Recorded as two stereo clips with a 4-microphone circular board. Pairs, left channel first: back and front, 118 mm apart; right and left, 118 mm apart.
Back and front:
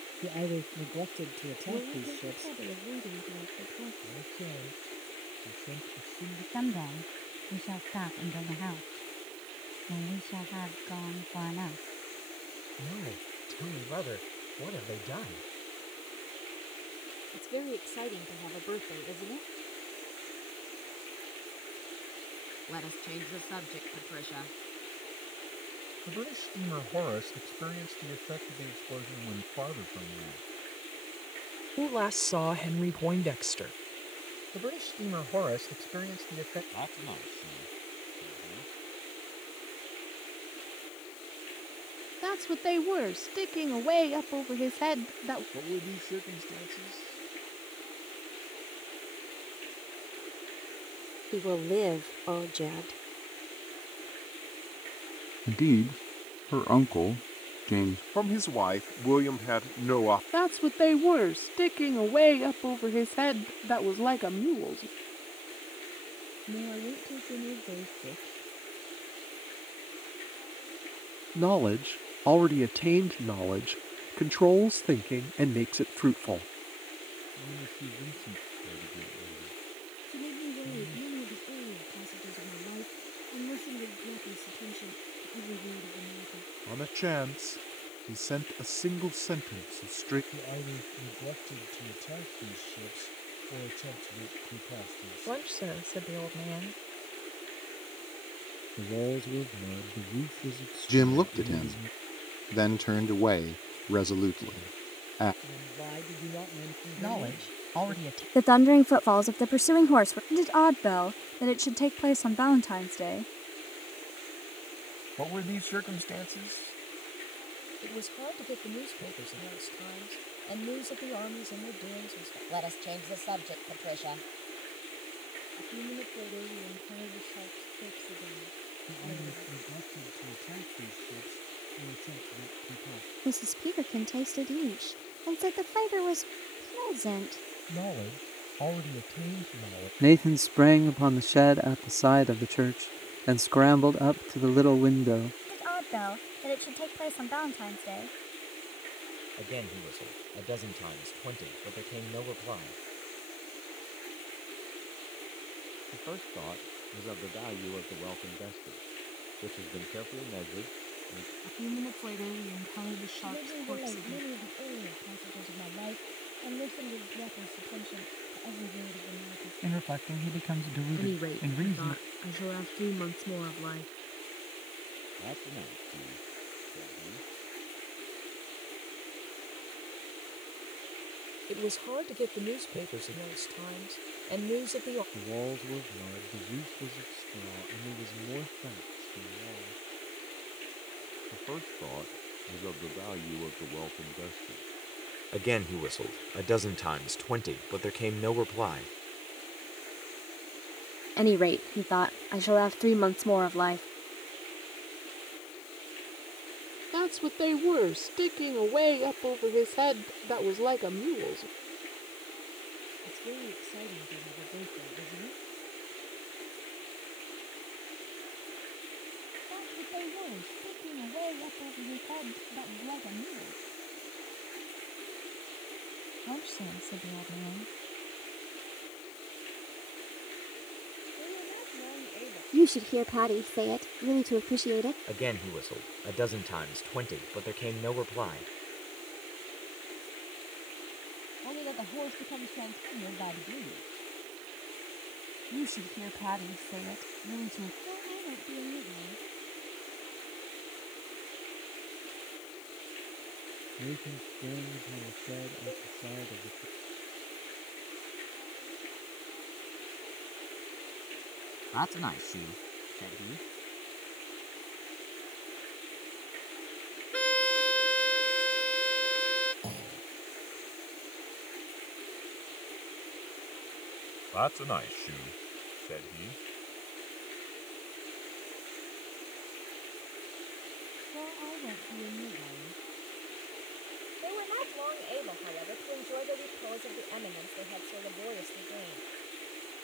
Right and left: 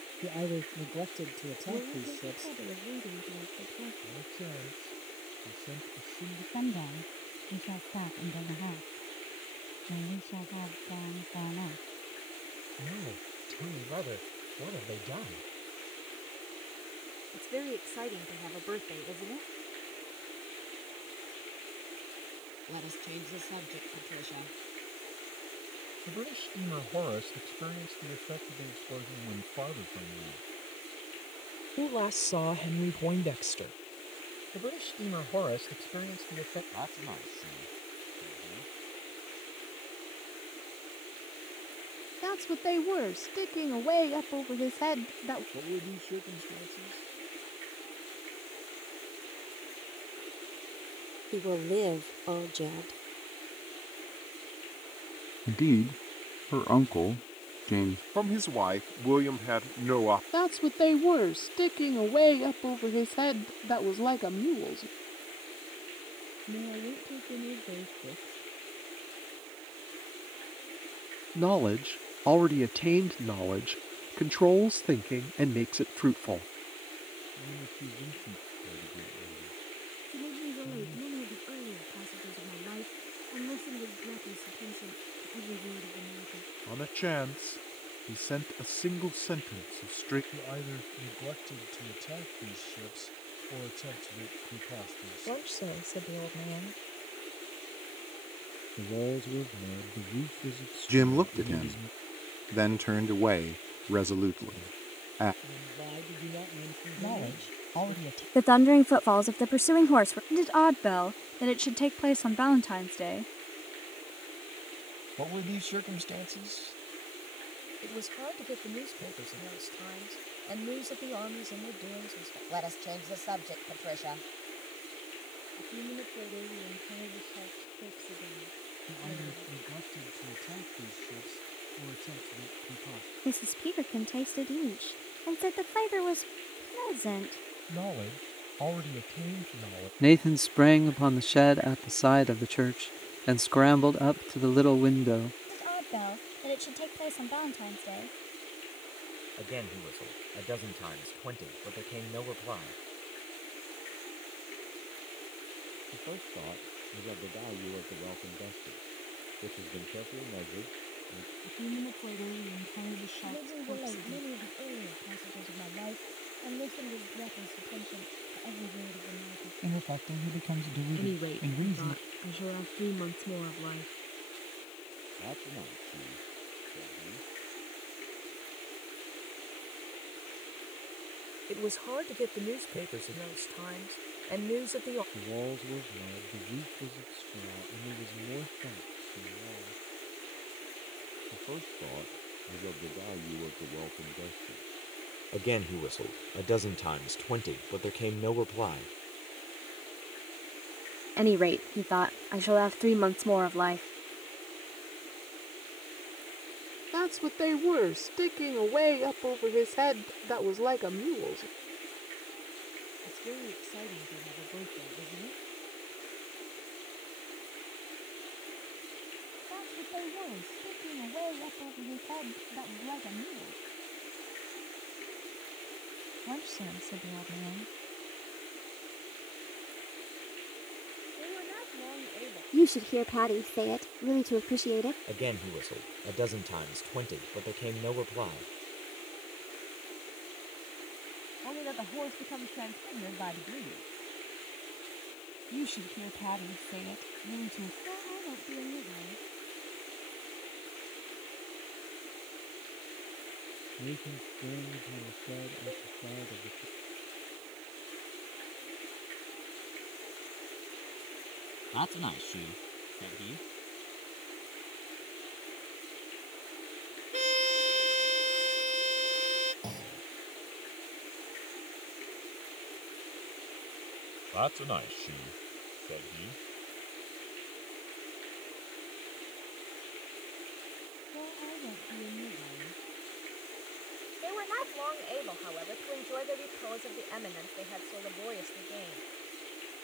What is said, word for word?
He either neglected to attack these ships. No chance. He sent a single. Someday we shall stop and build a house. When we shall have gone far enough. No, tell me, brother, what have they done? It's very exciting to have a birthday, isn't it? Let us change the subject, Patricia. The British steamer Horace experienced the effect of the explosion when farther from land. Who last saw Henry Poindexter? The British steamer Horace experienced the effect... That's nice. Mm-hmm. That's what they were, sticking away up over his head. That... What were these circumstances? He will live, oh Jed. Indeed, her uncle, James... From his wife, William had no op... That's what they were, sticking away up over his head. That was like a mule's. No, I won't take any of those books. Knowledge, already attained knowledge, controls thinking and makes it fruitful. I want to see Vincent try to get ready. To make me relive many of the earlier passages of my life and listen with breathless attention to every word of the narrative. On a chance, he sent a single sentence of straight... He either neglected to attack these ships or attempted to pass these. Once so, said the old man. The walls were of mud, the roof was of stone. Jim looked at him, then turned away resolutely. At why did you not mention knowledge? Already attacked. The thundering footfalls of the pursuing horse were... Isn't it odd, Belle, that it should take place on Valentine's Day? What were these circumstances? It was hard to get the newspapers in those times, and news of the armies and their doings was... Let us change the subject, Patricia. A few minutes later, we encountered the shark's cliffs again. He either neglected to attack these ships or attempted to pass. Missus Peterkin tasted each, and said the flavor was pleasant. Knowledge, already attained knowledge. Nathan sprang upon the shed at the side of the church, and scrambled up to the little window. It's odd, though, that it should take place on Valentine's Day. Again he whistled, a dozen times, twenty, but there came no reply. The first thought was of the value of the wealth invested. This has been carefully measured. And a few minutes later, we encountered the shark's corpse again. Many of the earlier passages of my life, and listened with breathless attention to every word of the narrative. In reflecting, he becomes deluded. At any rate, and reason. I, I shall have three months more of life. That's enough, Jim. It was hard to get the newspapers in those times, and news of the... The walls were of mud, the roof was of straw, and there was more thatch than walls. The first thought was of the value of the wealth invested. Again he whistled, a dozen times, twenty, but there came no reply. At any rate, he thought, I shall have three months more of life. That's what they were, sticking away up over his head. That was like a mule's. It's very exciting to have a birthday, isn't it? That's what they were, sticking away up over his head. That was like a mule. Lunch soon, said the old man. You should hear Patty say it, really to appreciate it. Again he whistled, a dozen times, twenty, but there came no reply. Only that the horse becomes transformed by degrees. You should hear Patty say it, really to... Well, I won't be in your way. Nathan sprang upon the shed at the side of the... That's a nice shoe, said he. That's a nice shoe, said he. Well, I won't be in your way. They were not long able, however, to enjoy the repose of the eminence they had so laboriously gained.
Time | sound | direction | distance
0.2 | a man speaking | 30° left | ?
1.7 | a woman speaking | 45° left | ?
4.0 | a man speaking | 145° left | ?
6.5 | a woman speaking | 100° right | ?
12.8 | a man speaking | 125° left | ?
17.3 | a woman speaking | 155° left | ?
22.7 | a woman speaking | 100° left | ?
26.1 | a man speaking | 55° left | ?
31.8 | a woman speaking | 95° right | ?
34.5 | a man speaking | 50° right | ?
36.7 | a man speaking | 145° left | ?
42.2 | a woman speaking | 75° right | ?
45.5 | a man speaking | 60° left | ?
51.3 | a woman speaking | 80° left | ?
55.5 | a man speaking | 135° right | ?
58.1 | a man speaking | 135° left | ?
60.3 | a woman speaking | 110° right | ?
66.5 | a woman speaking | 60° left | ?
71.3 | a man speaking | 40° left | ?
77.4 | a man speaking | 125° right | ?
80.1 | a woman speaking | 160° left | ?
86.7 | a man speaking | 30° right | ?
90.3 | a man speaking | 175° right | ?
95.3 | a woman speaking | 80° right | ?
98.8 | a man speaking | 130° right | ?
100.9 | a man speaking | 145° left | ?
105.4 | a woman speaking | 105° left | ?
107.0 | a man speaking | 80° right | ?
108.3 | a woman speaking | 140° right | ?
110.3 | a woman speaking | 160° right | ?
115.2 | a man speaking | 110° left | ?
117.8 | a woman speaking | 145° left | ?
122.5 | a woman speaking | 30° left | ?
125.6 | a woman speaking | 45° left | ?
128.9 | a man speaking | 175° left | ?
133.2 | a woman speaking | 25° right | ?
137.7 | a man speaking | 155° left | ?
140.0 | a man speaking | 10° right | ?
145.4 | a woman speaking | 105° right | ?
149.4 | a man speaking | 15° left | ?
155.9 | a man speaking | 80° left | ?
161.4 | a woman speaking | 95° right | ?
163.2 | a woman speaking | 40° left | ?
169.6 | a man speaking | 75° left | ?
170.9 | a woman speaking | 125° right | ?
175.2 | a man speaking | 30° left | ?
181.5 | a woman speaking | 20° left | ?
185.1 | a man speaking | 60° left | ?
191.3 | a man speaking | 85° left | ?
195.3 | a man speaking | 90° right | ?
201.2 | a woman speaking | 140° left | ?
206.9 | a woman speaking | 30° left | ?
213.1 | a woman speaking | 5° right | ?
219.5 | a woman speaking | 25° left | ?
226.3 | a woman speaking | 145° left | ?
231.2 | a woman speaking | 165° left | ?
232.5 | a woman speaking | 40° right | ?
235.1 | a man speaking | 100° left | ?
241.4 | a woman speaking | 160° right | ?
245.5 | a woman speaking | 65° right | ?
247.8 | a woman speaking | 25° right | ?
253.8 | a man speaking | 60° right | ?
255.7 | a cowbell | 135° left | ?
261.7 | a man speaking | 115° right | ?
267.1 | a violin | 100° left | ?
269.6 | a clunk | 35° left | ?
274.3 | a man speaking | 115° left | ?
281.1 | a woman speaking | 70° right | ?
284.2 | a woman speaking | 5° left | ?